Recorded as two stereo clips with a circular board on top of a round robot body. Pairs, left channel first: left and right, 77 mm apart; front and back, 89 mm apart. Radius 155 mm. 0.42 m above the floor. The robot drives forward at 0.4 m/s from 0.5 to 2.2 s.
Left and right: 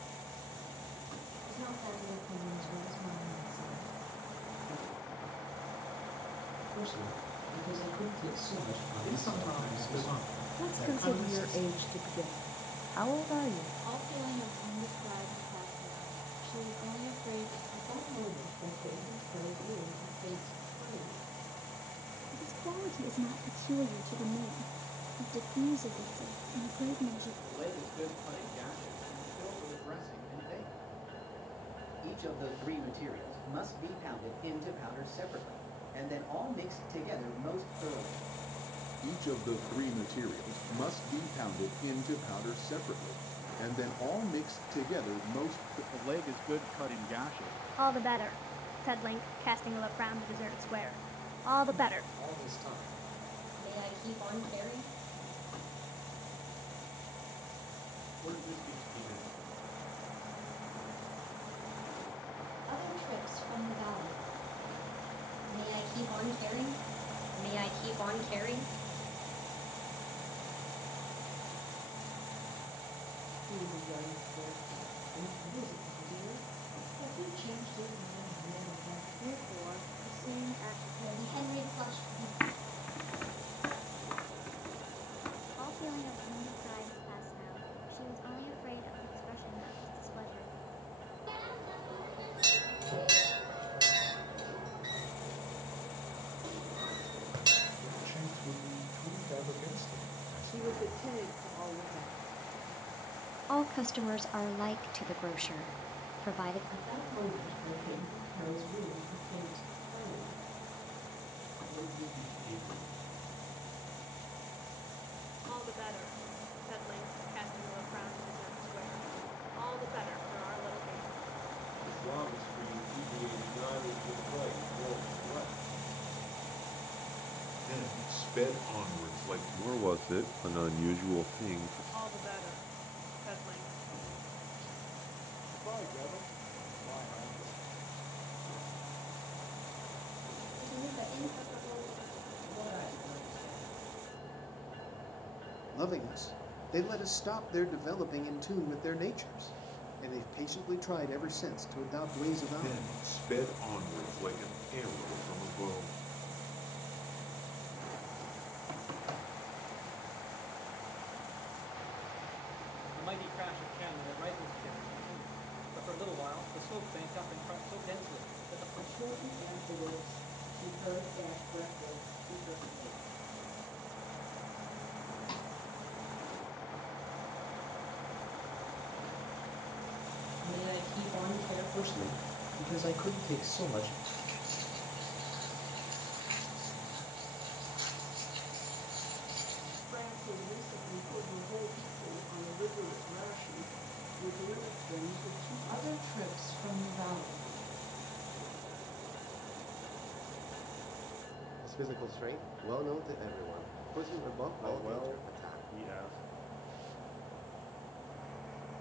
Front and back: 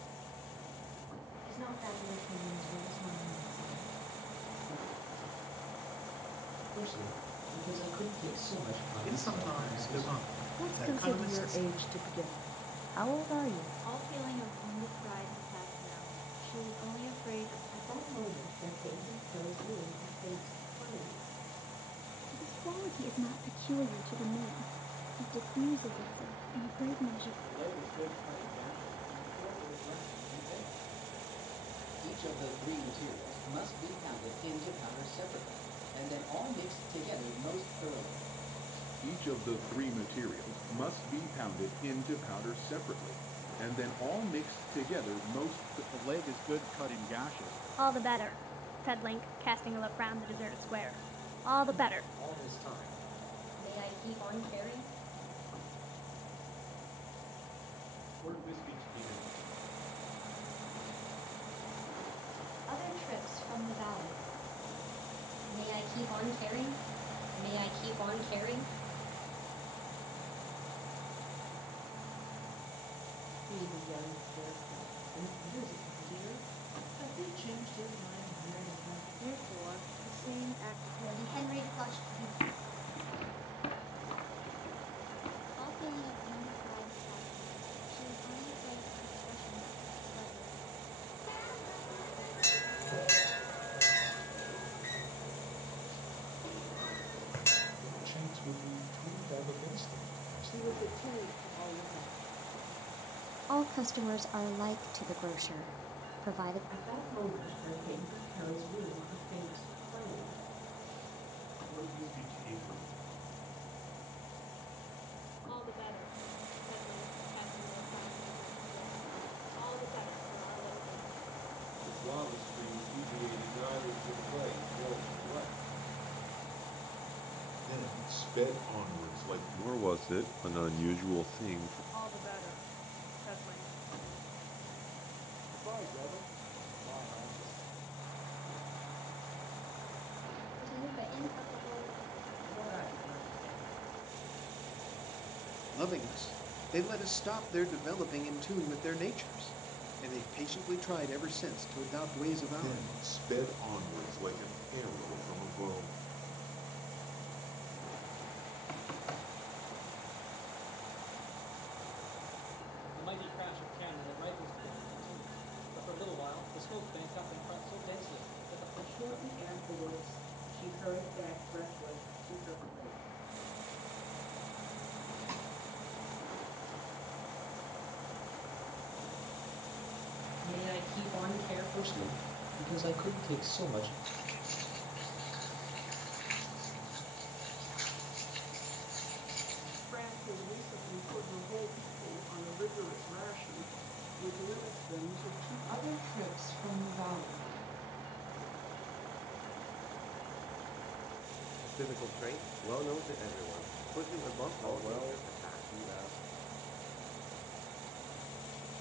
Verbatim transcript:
not valid opinions what is mine, Nancy. Of course not, because I couldn't get so much fun inside my houses. Let's consider your age to begin with. How old are you? All feeling of undescribed past now. She was only afraid of at that moment that David heard you and faced twenty. This quality is not peculiar to the male. He diffuses itself in great measure. Lead is good putty gases and filled with a dressing and baked. Each of the three materials must be pounded into powder separately, and then all mixed together most thoroughly. Each of the three materials must be pounded into powder separately, and then all mixed together most... The lead is good cutting gashes. All the better, said Link, casting a look round the deserted square. All the better. All this time. May I keep on caring? Wouldn't this be treated? Other trips from the valley. May I keep on caring? May I keep on caring? He's a young scarecrow and a visit by the earth, but he changed his mind very fast. Therefore, the same attitude. Lady Henry flushed deep. All feeling of undescribed past now. She was only afraid of the expression of his displeasure. You've changed totally totally bad against him, hasn't he? He was deterrent to all your bad. All customers are alike to the grocer, provided... At that moment that David carries you and faced twenty. Wouldn't this be catered wrong? All the better, said Link, casting a look round the deserted square. All the better for our little game. This lava stream deviated neither to the right nor to the left. Then it sped onwards like... Nor was it an unusual thing for... All the better, said Link. Goodbye, Gretel. Goodbye, Hans. Gegenüber inseparable participants. What can I say? Loving us, they let us stop their developing in tune with their natures. And they've patiently tried ever since to adopt ways of ours. Then it sped onwards like an arrow from a bow. The mighty crash of cannon had rifles together continued, but for a little while the smoke banked up in front so densely that the... But shortly afterwards she hurried back breathless to her place. May I keep on care? Firstly, because I couldn't take so much... France has recently put her whole people on a rigorous ration, which limits them to two... Other trips from the valley. His physical strength, well known to everyone, puts him above all danger of attack. He has.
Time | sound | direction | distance
1.4 | a woman speaking | 100° right | 5.5 m
6.8 | a man speaking | 115° right | 7.5 m
9.1 | a man speaking | 90° left | 3 m
10.6 | a woman speaking | 55° left | 1.3 m
13.8 | a woman speaking | 70° right | 1.6 m
17.7 | a woman speaking | 95° right | 7.5 m
22.3 | a woman speaking | 65° right | 0.9 m
27.4 | a man speaking | 170° right | 3 m
32.0 | a man speaking | 145° right | 3.5 m
39.0 | a man speaking | 65° left | 1.1 m
45.9 | a man speaking | 130° right | 0.8 m
47.8 | a woman speaking | 125° right | 0.8 m
52.2 | a man speaking | 75° right | 3 m
53.6 | a woman speaking | 60° right | 2.5 m
58.2 | a man speaking | 125° left | 4 m
62.7 | a woman speaking | 100° right | 4.5 m
65.5 | a woman speaking | 120° right | 6.5 m
67.3 | a woman speaking | 165° left | 2.5 m
73.5 | a woman speaking | 115° right | 2 m
75.4 | a woman speaking | 95° right | 7 m
79.2 | a woman speaking | 125° right | 1.5 m
81.0 | a woman speaking | 90° right | 4.5 m
82.4 | typing on a keyboard | 20° left | 1.9 m
85.6 | a woman speaking | 35° left | 1.3 m
91.3 | a bell | 65° right | 1.7 m
97.8 | a man speaking | 145° right | 2 m
100.5 | a woman speaking | 25° right | 1.4 m
103.5 | a woman speaking | 165° left | 1.0 m
106.7 | a woman speaking | 115° right | 8 m
111.7 | a man speaking | 80° right | 7 m
115.5 | a woman speaking | 10° right | 2 m
121.8 | a man speaking | 135° left | 2.5 m
127.7 | a man speaking | 165° right | 2.5 m
129.5 | a man speaking | 65° right | 0.7 m
131.9 | a woman speaking | 35° right | 1.5 m
134.0 | a cupboard door | 115° right | 9.5 m
135.5 | a man speaking | 135° left | 1.9 m
140.6 | a woman speaking | 125° right | 5.5 m
142.4 | a man speaking | 85° right | 7 m
145.7 | a man speaking | 80° left | 1.4 m
152.6 | a man speaking | 145° left | 2 m
158.7 | knocking | 80° right | 3.5 m
162.9 | a man speaking | 30° right | 2 m
168.8 | a woman speaking | 85° right | 9.5 m
175.3 | a snare drum | 115° left | 2 m
180.4 | a woman speaking | 110° right | 8.5 m
181.7 | a man speaking | 140° left | 3 m
184.0 | keys jangling | 85° right | 7 m
189.9 | a woman speaking | 105° right | 5 m
195.7 | a woman speaking | 120° right | 4 m
201.6 | a man speaking | 65° right | 1.4 m
204.6 | a man speaking | 155° right | 1.2 m